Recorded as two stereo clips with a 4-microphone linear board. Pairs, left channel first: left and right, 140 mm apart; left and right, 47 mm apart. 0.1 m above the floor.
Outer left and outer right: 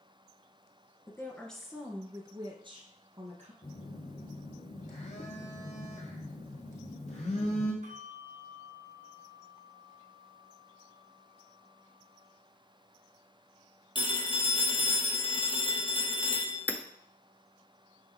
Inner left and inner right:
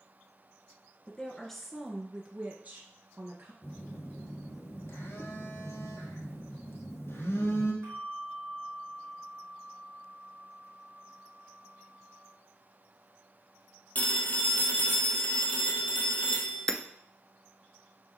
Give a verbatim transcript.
But there are some with which, on the contrary,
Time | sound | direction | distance
1.1 | a woman speaking | 20° left (ahead or behind) | 1.4 m
3.6 | a phone buzzing | 60° left (ahead or behind) | 1.5 m
7.8 | a bell | 65° right (ahead or behind) | 2.0 m
13.9 | a phone ringing | 35° left (ahead or behind) | 1.9 m
16.7 | hammering | 15° left (ahead or behind) | 0.8 m